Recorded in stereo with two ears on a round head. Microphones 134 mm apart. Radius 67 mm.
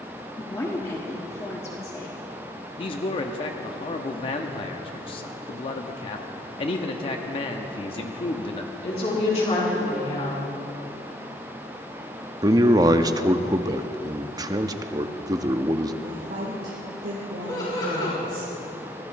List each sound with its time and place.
0.4 s a woman speaking: 20° left (ahead or behind), 1.4 m
2.8 s a man speaking: 35° left (ahead or behind), 1.0 m
8.8 s a woman speaking: 45° left (ahead or behind), 7 m
12.4 s a man speaking: 25° right (ahead or behind), 0.6 m
16.0 s a woman speaking: 60° right (ahead or behind), 2.5 m
17.5 s laughter: 30° left (ahead or behind), 6.5 m